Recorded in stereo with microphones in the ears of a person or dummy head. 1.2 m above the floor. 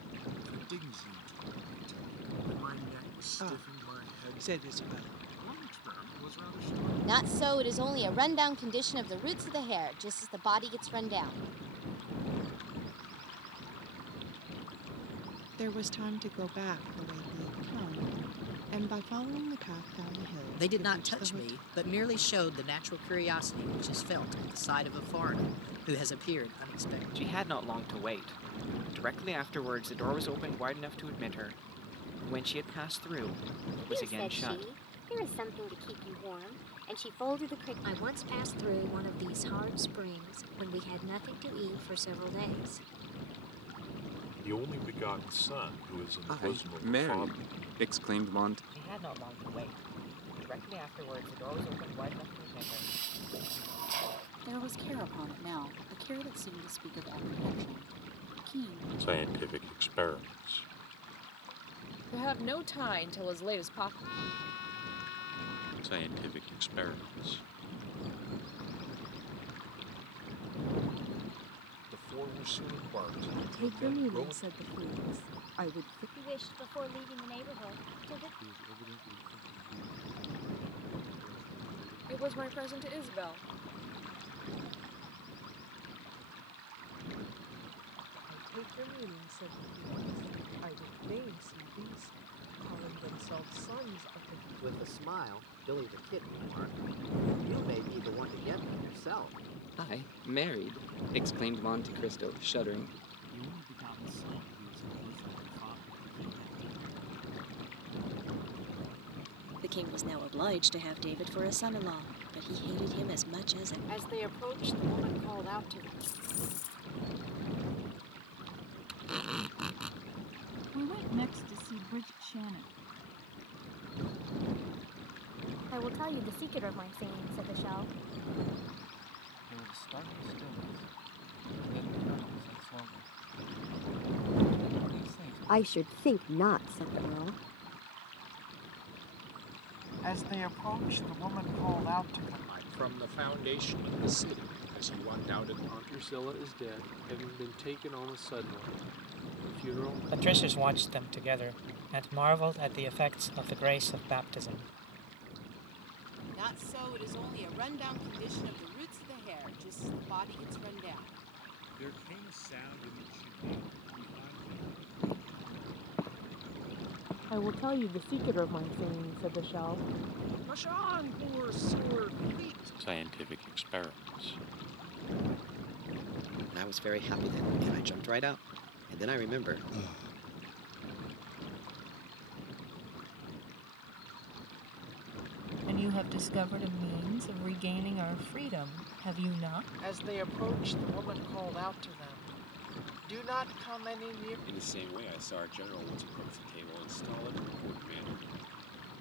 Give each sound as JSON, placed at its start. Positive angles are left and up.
{"t": 0.4, "sound": "a man speaking", "side_deg": -80}
{"t": 3.4, "sound": "a woman speaking", "side_deg": -40}
{"t": 5.4, "sound": "a man speaking", "side_deg": 90}
{"t": 7.1, "sound": "a woman speaking", "side_deg": -25}
{"t": 15.6, "sound": "a woman speaking", "side_deg": -40}
{"t": 20.6, "sound": "a man speaking", "side_deg": 70}
{"t": 27.1, "sound": "a man speaking", "side_deg": 5}
{"t": 33.9, "sound": "a woman speaking", "side_deg": 0}
{"t": 37.8, "sound": "a woman speaking", "side_deg": -80}
{"t": 44.4, "sound": "a man speaking", "side_deg": 20}
{"t": 46.3, "sound": "a man speaking", "side_deg": -70}
{"t": 48.7, "sound": "a man speaking", "side_deg": 5}
{"t": 52.6, "sound": "a toilet flushing", "side_deg": -40}
{"t": 54.4, "sound": "a woman speaking", "side_deg": -15}
{"t": 59.0, "sound": "a man speaking", "side_deg": 20}
{"t": 62.1, "sound": "a woman speaking", "side_deg": 25}
{"t": 64.0, "sound": "a trumpet", "side_deg": 70}
{"t": 65.8, "sound": "a man speaking", "side_deg": 60}
{"t": 71.9, "sound": "a man speaking", "side_deg": -35}
{"t": 73.3, "sound": "a woman speaking", "side_deg": -65}
{"t": 76.2, "sound": "a woman speaking", "side_deg": 0}
{"t": 78.4, "sound": "a man speaking", "side_deg": -40}
{"t": 82.1, "sound": "a woman speaking", "side_deg": 5}
{"t": 88.3, "sound": "a woman speaking", "side_deg": -60}
{"t": 94.6, "sound": "a man speaking", "side_deg": -80}
{"t": 99.8, "sound": "a man speaking", "side_deg": 45}
{"t": 103.3, "sound": "a man speaking", "side_deg": -45}
{"t": 109.6, "sound": "a woman speaking", "side_deg": -55}
{"t": 113.9, "sound": "a woman speaking", "side_deg": 10}
{"t": 116.0, "sound": "keys jangling", "side_deg": 80}
{"t": 118.9, "sound": "tape being pulled", "side_deg": -10}
{"t": 120.7, "sound": "a woman speaking", "side_deg": -40}
{"t": 125.7, "sound": "a woman speaking", "side_deg": -20}
{"t": 129.5, "sound": "a man speaking", "side_deg": 40}
{"t": 135.5, "sound": "a woman speaking", "side_deg": 40}
{"t": 140.0, "sound": "a woman speaking", "side_deg": 10}
{"t": 142.5, "sound": "a man speaking", "side_deg": -70}
{"t": 145.7, "sound": "a man speaking", "side_deg": -5}
{"t": 150.1, "sound": "a man speaking", "side_deg": -35}
{"t": 156.3, "sound": "a woman speaking", "side_deg": -45}
{"t": 161.8, "sound": "a man speaking", "side_deg": 60}
{"t": 165.0, "sound": "footsteps", "side_deg": 15}
{"t": 167.3, "sound": "a woman speaking", "side_deg": 20}
{"t": 170.5, "sound": "a woman speaking", "side_deg": -65}
{"t": 172.8, "sound": "a man speaking", "side_deg": 5}
{"t": 176.5, "sound": "a man speaking", "side_deg": -40}
{"t": 179.7, "sound": "breathing", "side_deg": 50}
{"t": 185.7, "sound": "a woman speaking", "side_deg": -45}
{"t": 189.8, "sound": "a woman speaking", "side_deg": -5}
{"t": 194.5, "sound": "a man speaking", "side_deg": 40}